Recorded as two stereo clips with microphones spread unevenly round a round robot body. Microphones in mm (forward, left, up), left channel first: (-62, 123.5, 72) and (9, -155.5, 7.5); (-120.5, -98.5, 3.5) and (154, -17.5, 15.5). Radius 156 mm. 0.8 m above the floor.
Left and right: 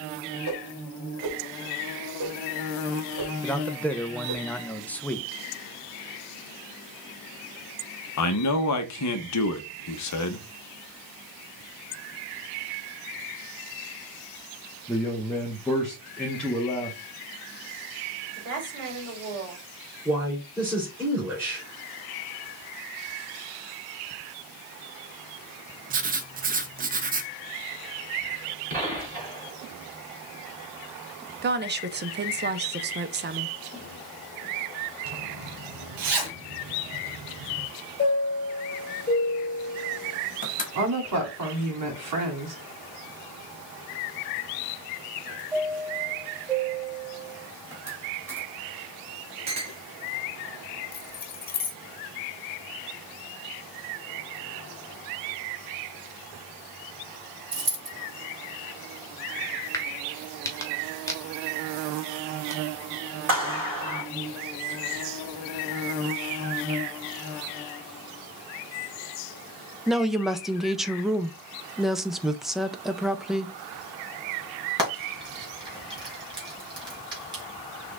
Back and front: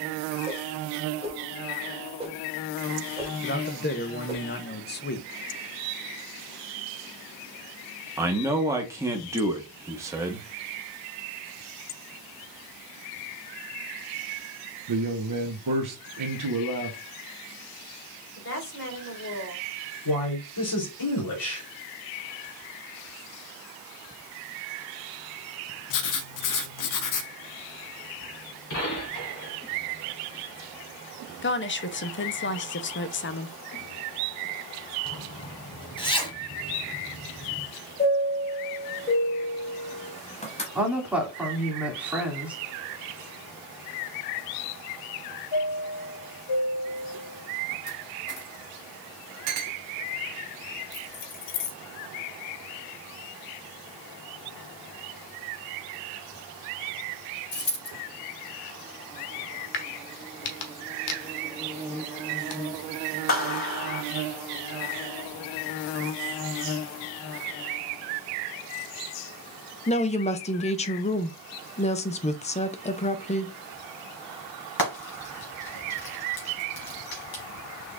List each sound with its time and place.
0.5 s a whoosh: 55° right, 1.8 m
3.4 s a man speaking: 155° right, 0.6 m
8.2 s a man speaking: 95° left, 0.8 m
14.9 s a man speaking: 10° left, 1.0 m
18.4 s a woman speaking: 115° right, 3.5 m
20.1 s a man speaking: 160° right, 3 m
25.9 s writing: 140° right, 0.5 m
28.7 s a gunshot: 140° right, 3 m
31.4 s a woman speaking: 120° right, 0.6 m
35.0 s a zipper: 90° right, 1.4 m
38.0 s a chime: 135° left, 0.8 m
40.8 s a woman speaking: 70° right, 2.5 m
45.5 s a chime: 160° right, 2 m
49.5 s a clink: 5° right, 1.3 m
50.9 s keys jangling: 165° left, 0.6 m
57.5 s a dropped coin: 125° right, 4 m
59.7 s a crack: straight behind, 1.1 m
63.3 s a clap: 120° right, 4 m
69.9 s a woman speaking: 135° right, 0.5 m
74.8 s frying: 155° right, 3.5 m